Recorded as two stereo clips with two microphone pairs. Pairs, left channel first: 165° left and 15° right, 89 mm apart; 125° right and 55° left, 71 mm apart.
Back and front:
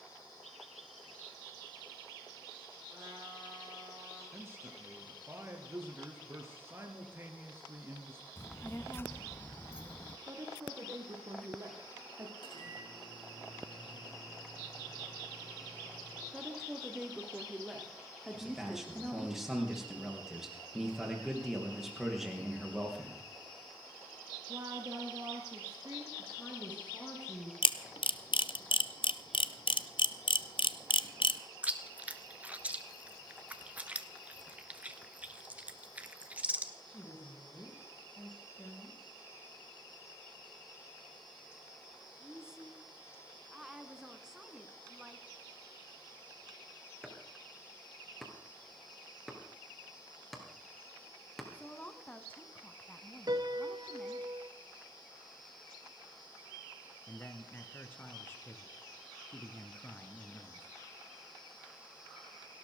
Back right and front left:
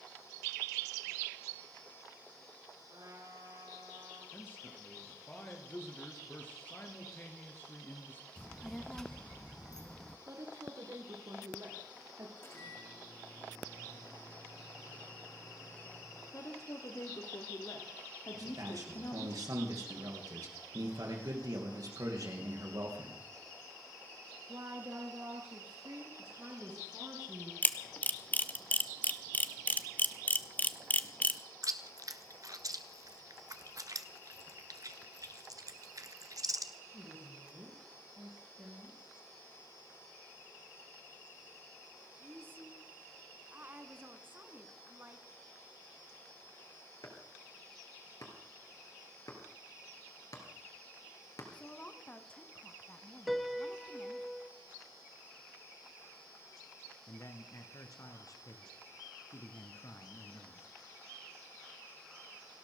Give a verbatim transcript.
Instantly, the five visitors burst simultaneously into speech. What I saw the day before you left. What I saw the day before he left. His past with only some distant relatives, and he thought a good deal of his protege and her welfare. Why, Dalgar, to think the time is far from you. And then, at her childish pity, he began crying and nervous.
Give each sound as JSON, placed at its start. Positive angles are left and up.
{"t": 2.9, "sound": "a trumpet", "azimuth_deg": 55, "distance_m": 7.0}
{"t": 4.3, "sound": "a man speaking", "azimuth_deg": -70, "distance_m": 2.5}
{"t": 8.4, "sound": "a child speaking", "azimuth_deg": 160, "distance_m": 0.6}
{"t": 10.3, "sound": "a woman speaking", "azimuth_deg": 35, "distance_m": 3.5}
{"t": 12.4, "sound": "a microwave", "azimuth_deg": -170, "distance_m": 8.5}
{"t": 16.3, "sound": "a woman speaking", "azimuth_deg": -100, "distance_m": 3.0}
{"t": 18.3, "sound": "a man speaking", "azimuth_deg": 70, "distance_m": 4.0}
{"t": 24.5, "sound": "a woman speaking", "azimuth_deg": 30, "distance_m": 2.5}
{"t": 26.2, "sound": "a woman speaking", "azimuth_deg": 105, "distance_m": 2.5}
{"t": 27.6, "sound": "a camera shutter", "azimuth_deg": 170, "distance_m": 0.7}
{"t": 31.6, "sound": "chewing", "azimuth_deg": 55, "distance_m": 1.0}
{"t": 36.8, "sound": "a woman speaking", "azimuth_deg": 95, "distance_m": 3.0}
{"t": 42.2, "sound": "a woman speaking", "azimuth_deg": 65, "distance_m": 1.3}
{"t": 47.0, "sound": "chopping", "azimuth_deg": -105, "distance_m": 2.5}
{"t": 51.5, "sound": "a woman speaking", "azimuth_deg": -150, "distance_m": 1.1}
{"t": 53.3, "sound": "a piano", "azimuth_deg": -30, "distance_m": 0.8}
{"t": 57.1, "sound": "a man speaking", "azimuth_deg": -135, "distance_m": 1.7}